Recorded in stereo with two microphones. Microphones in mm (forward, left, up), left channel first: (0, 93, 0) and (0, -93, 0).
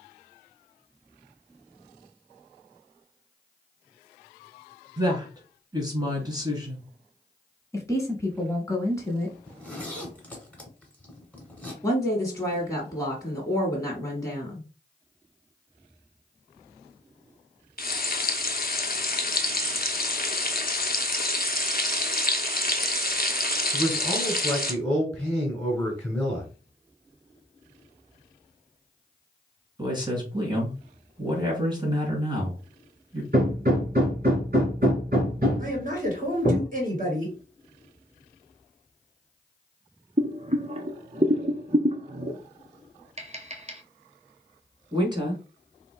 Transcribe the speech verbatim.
That is my decision. If decent people won't go into it. One day this dryer got blocked and the ore would not run down. It was almost like the old pang over Camilla. Boy says, William, whatever is the matter now? You're... I am not at home to anybody. Winter,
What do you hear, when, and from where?
5.0 s a woman speaking: 20° right (ahead or behind), 1.3 m
7.7 s a woman speaking: 15° left (ahead or behind), 1.2 m
9.5 s a zipper: 10° left (ahead or behind), 1.2 m
11.8 s a woman speaking: 20° left (ahead or behind), 1.2 m
17.8 s frying: 55° left (ahead or behind), 0.5 m
23.7 s a man speaking: 10° left (ahead or behind), 1.2 m
29.8 s a man speaking: 25° right (ahead or behind), 1.6 m
33.3 s hammering: 55° right (ahead or behind), 1.7 m
35.6 s a man speaking: 45° right (ahead or behind), 1.9 m
40.2 s boiling: 40° right (ahead or behind), 0.7 m
43.2 s tapping: 40° right (ahead or behind), 0.6 m
44.9 s a woman speaking: 25° right (ahead or behind), 1.3 m